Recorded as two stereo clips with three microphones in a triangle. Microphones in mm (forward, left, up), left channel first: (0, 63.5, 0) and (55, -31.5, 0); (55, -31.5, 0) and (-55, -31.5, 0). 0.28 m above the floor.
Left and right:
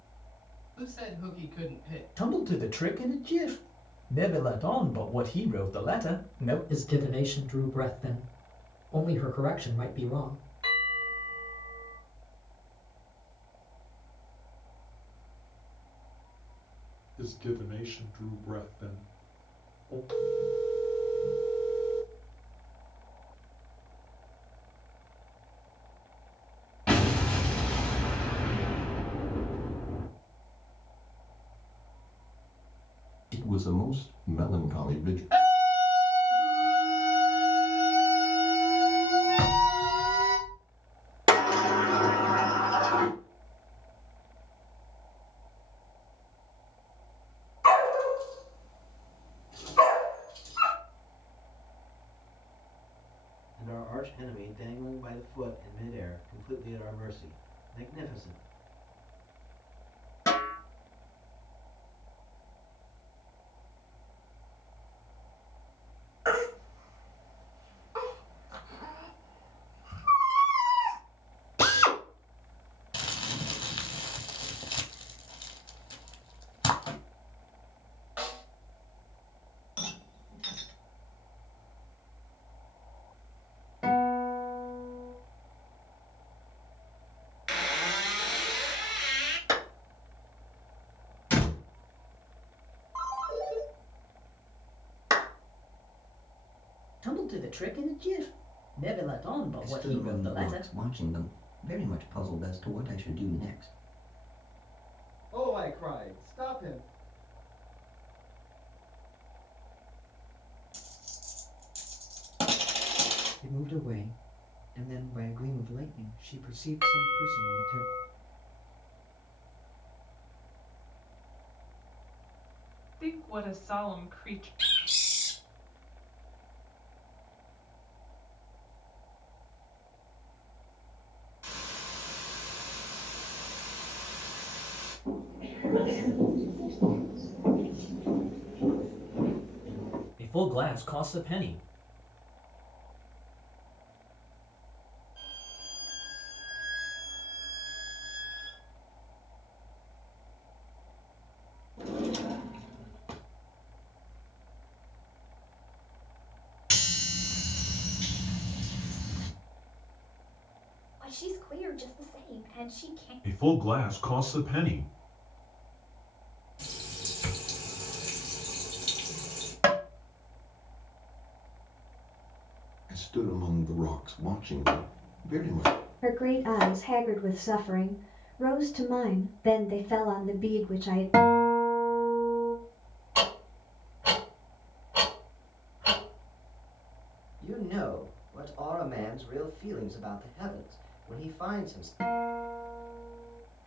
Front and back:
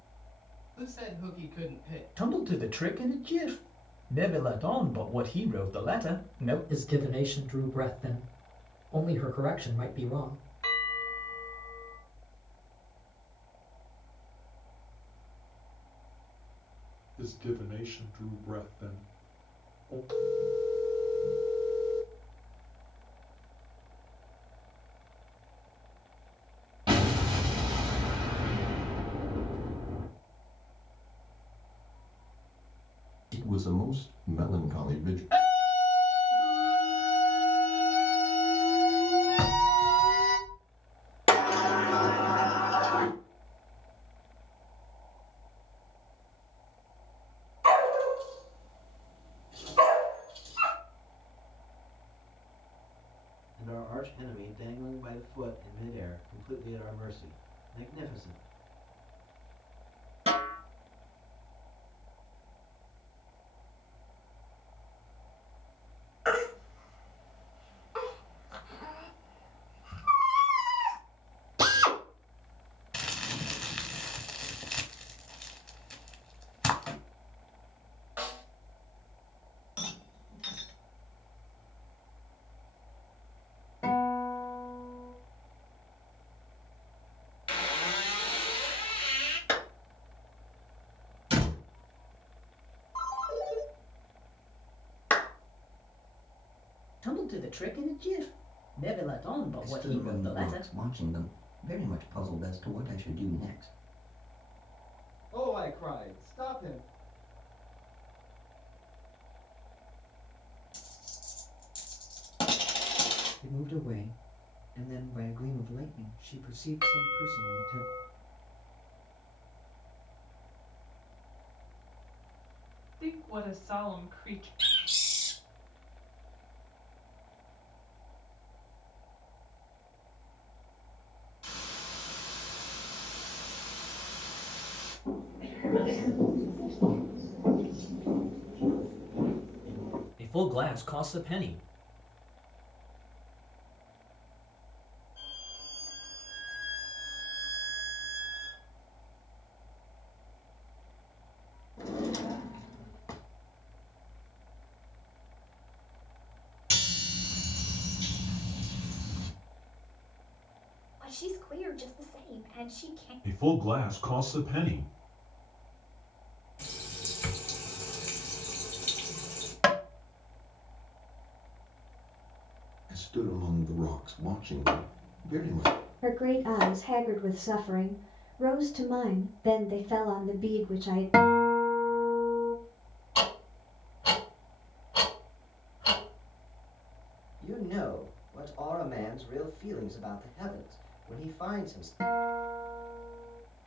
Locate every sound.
0.8 s a man speaking: 125° right, 2.0 m
2.2 s a man speaking: 130° left, 0.9 m
6.7 s a man speaking: 150° left, 1.6 m
10.6 s a bell: 40° right, 1.3 m
17.2 s a man speaking: 120° right, 1.1 m
20.1 s a phone ringing: 135° right, 1.4 m
26.9 s an explosion: 165° right, 0.9 m
33.3 s a man speaking: 170° left, 1.3 m
35.3 s a scream: 35° right, 1.1 m
39.4 s knocking: 10° right, 0.6 m
41.3 s a sliding door: 20° right, 1.5 m
47.6 s a dog barking: 170° left, 1.1 m
53.6 s a man speaking: 170° right, 2.5 m
60.3 s a snare drum: 175° right, 2 m
66.2 s a baby crying: 95° right, 0.8 m
71.6 s a drill: 165° left, 0.6 m
72.9 s crumpling: 85° left, 0.5 m
78.2 s a snare drum: 120° right, 0.8 m
79.8 s a rattle: 115° right, 1.1 m
83.8 s a guitar: 20° left, 1.5 m
87.5 s a squeak: 30° left, 0.9 m
89.5 s a clap: 40° right, 1.3 m
91.3 s a door slam: 170° right, 1.7 m
93.0 s a ringtone: straight ahead, 1.7 m
95.1 s a clap: 55° right, 0.8 m
97.0 s a man speaking: 10° right, 0.9 m
99.6 s a man speaking: 135° right, 2 m
105.3 s a man speaking: straight ahead, 1.3 m
110.7 s a dropped coin: 35° right, 1.3 m
113.4 s a man speaking: straight ahead, 0.9 m
116.8 s a bell: 125° right, 0.9 m
123.0 s a woman speaking: 150° right, 2.5 m
124.6 s a bird: 170° right, 2 m
131.4 s a hiss: 5° left, 1.9 m
135.1 s footsteps: 20° right, 1.1 m; by 140.1 s 160° right, 1.9 m
140.2 s a man speaking: 90° left, 0.9 m
145.2 s a violin: 130° right, 0.9 m
151.8 s a drawer: 55° right, 0.6 m
156.7 s a chime: 160° right, 2 m
161.0 s a woman speaking: 70° left, 1.0 m
163.2 s a man speaking: 145° right, 2.5 m
166.6 s a running tap: 60° right, 1.3 m
169.6 s tapping: 85° right, 0.6 m
172.9 s a man speaking: 165° right, 1.8 m
174.7 s chopping: 150° right, 2.5 m
176.0 s a woman speaking: straight behind, 1.4 m
181.1 s a guitar: 100° right, 1.0 m
183.2 s ticking: 5° left, 1.8 m
187.4 s a man speaking: 10° right, 1.8 m
192.0 s a guitar: 135° right, 0.6 m